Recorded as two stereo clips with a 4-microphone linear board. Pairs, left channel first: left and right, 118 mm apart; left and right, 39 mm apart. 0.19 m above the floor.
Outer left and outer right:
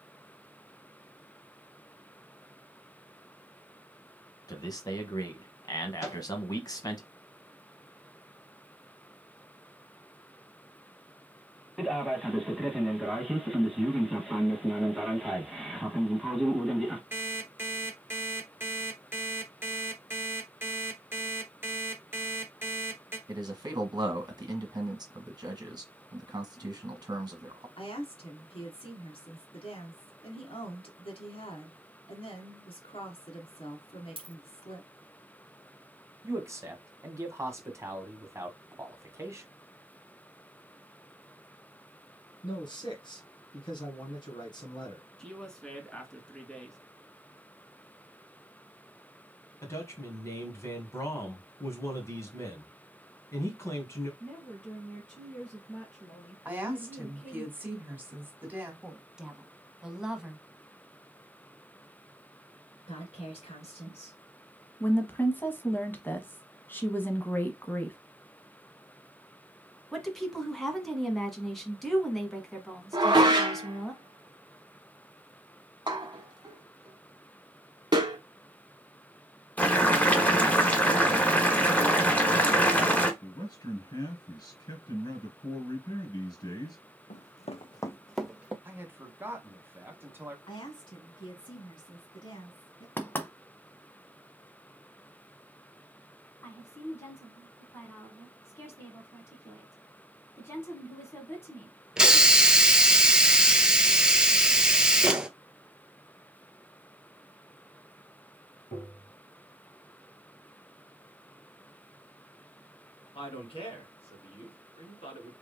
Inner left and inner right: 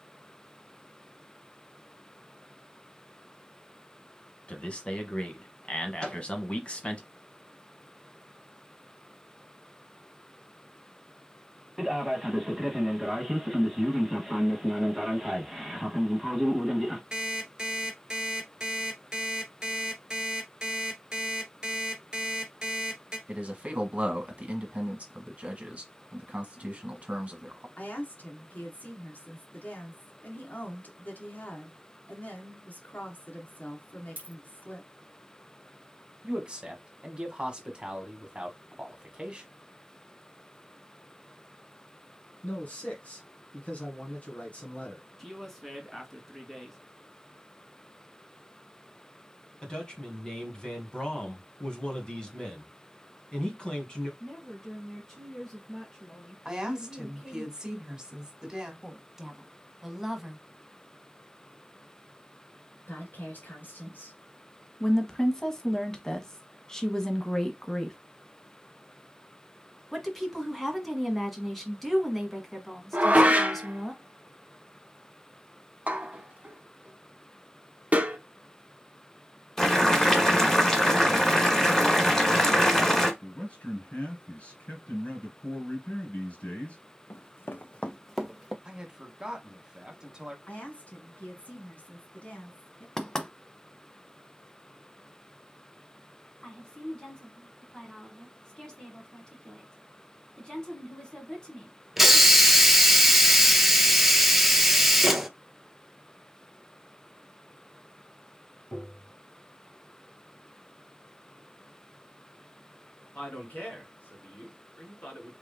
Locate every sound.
4.5 s a man speaking: 30° left (ahead or behind), 1.1 m
6.0 s a microwave: 25° left (ahead or behind), 2 m
11.8 s a man speaking: centre (ahead or behind), 1.1 m
17.1 s an alarm clock: 20° right (ahead or behind), 1.8 m
23.3 s a man speaking: 35° right (ahead or behind), 1.5 m
27.8 s a woman speaking: 50° left (ahead or behind), 1.8 m
34.2 s a dropped coin: 45° right (ahead or behind), 1.0 m
36.2 s a man speaking: 25° right (ahead or behind), 1.5 m
42.4 s a man speaking: 40° left (ahead or behind), 1.8 m
45.2 s a woman speaking: 5° left (ahead or behind), 1.8 m
49.6 s a man speaking: 25° left (ahead or behind), 1.9 m
54.2 s a woman speaking: 15° left (ahead or behind), 1.5 m
56.5 s a woman speaking: 15° right (ahead or behind), 1.8 m
58.8 s a woman speaking: 5° right (ahead or behind), 1.0 m
62.9 s a woman speaking: 55° left (ahead or behind), 2.5 m
64.8 s a woman speaking: 15° left (ahead or behind), 1.1 m
69.9 s a woman speaking: centre (ahead or behind), 1.6 m
72.9 s dishes clattering: 40° right (ahead or behind), 1.0 m
79.6 s boiling: 10° left (ahead or behind), 1.4 m
83.2 s a man speaking: 35° left (ahead or behind), 3.5 m
87.1 s running footsteps: 80° left, 0.9 m; by 88.5 s 15° right (ahead or behind), 1.2 m
88.7 s a man speaking: 20° right (ahead or behind), 1.1 m
90.5 s a woman speaking: 40° left (ahead or behind), 2 m
93.0 s knocking: 15° left (ahead or behind), 0.8 m
96.4 s a woman speaking: 20° left (ahead or behind), 1.6 m
102.0 s a hiss: 5° right (ahead or behind), 0.7 m
108.7 s tapping: 60° left (ahead or behind), 2 m
113.2 s a man speaking: 50° left (ahead or behind), 2.5 m